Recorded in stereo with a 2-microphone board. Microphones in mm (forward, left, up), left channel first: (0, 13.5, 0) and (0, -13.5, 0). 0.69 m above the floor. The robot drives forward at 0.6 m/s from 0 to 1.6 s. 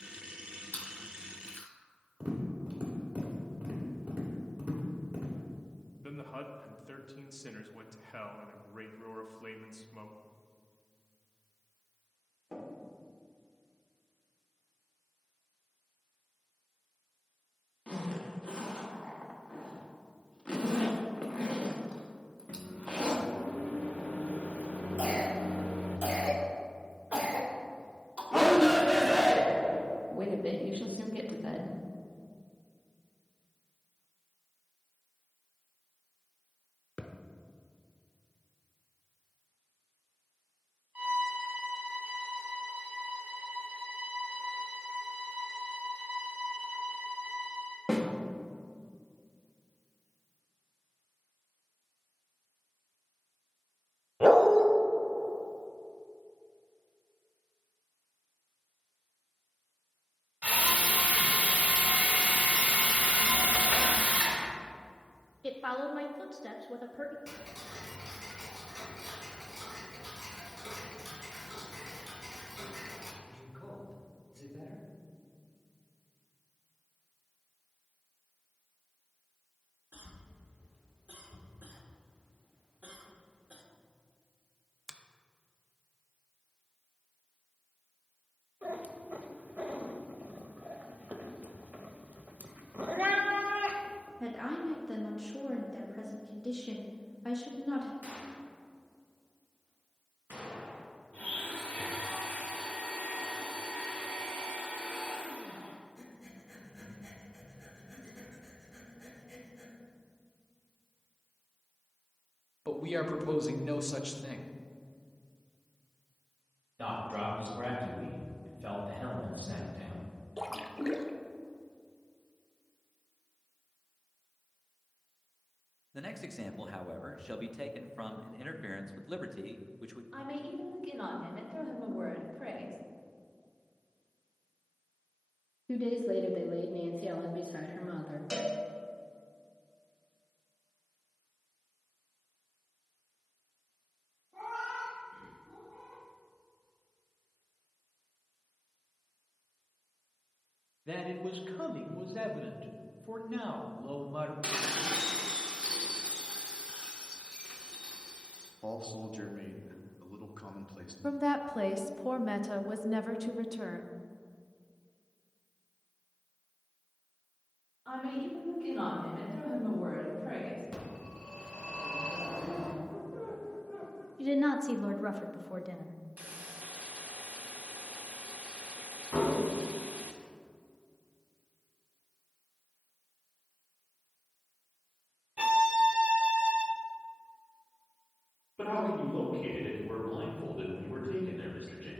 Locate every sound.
0.7 s chewing: 85° left, 2.5 m; by 1.7 s 75° left (ahead or behind), 2.5 m
2.2 s tapping: 70° right (ahead or behind), 1.9 m
6.0 s a man speaking: 10° left (ahead or behind), 0.7 m
12.5 s tapping: 10° right (ahead or behind), 2 m
17.9 s a zipper: 30° left (ahead or behind), 1.0 m
22.5 s a microwave: 45° left (ahead or behind), 0.7 m
25.0 s a cough: 70° right (ahead or behind), 2.5 m
28.3 s a shout: 10° right (ahead or behind), 1.3 m
30.1 s a woman speaking: 45° right (ahead or behind), 1.0 m
37.0 s a thud: 45° left (ahead or behind), 0.8 m
41.0 s a violin: 55° right (ahead or behind), 1.4 m
47.9 s a snare drum: 5° left (ahead or behind), 1.2 m
54.2 s a dog barking: 35° right (ahead or behind), 1.1 m
60.4 s a drill: 60° right (ahead or behind), 1.5 m
65.4 s a woman speaking: 20° left (ahead or behind), 0.7 m
67.3 s ticking: centre (ahead or behind), 1.6 m
73.2 s a man speaking: 5° left (ahead or behind), 2 m
79.9 s a cough: 75° right (ahead or behind), 1.4 m
84.9 s a finger snap: 10° right (ahead or behind), 0.5 m
88.6 s a cat meowing: 60° right (ahead or behind), 0.7 m
94.2 s a woman speaking: centre (ahead or behind), 0.8 m
98.0 s a gunshot: 75° right (ahead or behind), 2 m
101.1 s a blender: 65° left (ahead or behind), 2.5 m
106.0 s breathing: 10° right (ahead or behind), 2 m
112.7 s a man speaking: 15° left (ahead or behind), 0.7 m
116.8 s a man speaking: 75° right (ahead or behind), 2.5 m
120.4 s a splash: centre (ahead or behind), 0.6 m
125.9 s a man speaking: 15° right (ahead or behind), 0.6 m
130.1 s a woman speaking: 35° right (ahead or behind), 1.3 m
135.7 s a woman speaking: 45° left (ahead or behind), 0.7 m
138.3 s a cowbell: 10° right (ahead or behind), 1.9 m
144.3 s a cat meowing: 80° right, 3 m
150.9 s a man speaking: 45° right (ahead or behind), 0.8 m
154.4 s dishes clattering: 35° right (ahead or behind), 0.9 m
158.6 s a man speaking: 25° left (ahead or behind), 0.7 m
161.0 s a woman speaking: 10° right (ahead or behind), 0.5 m
167.8 s a woman speaking: 30° right (ahead or behind), 2.5 m
170.7 s a phone ringing: 15° left (ahead or behind), 3 m
172.8 s a squeak: 60° left (ahead or behind), 2.5 m
174.2 s a woman speaking: 25° right (ahead or behind), 0.5 m
176.2 s a hiss: 55° right (ahead or behind), 0.6 m
179.1 s dishes clattering: 65° left (ahead or behind), 3 m
185.4 s a violin: 45° right (ahead or behind), 0.7 m
188.6 s a man speaking: 40° left (ahead or behind), 2 m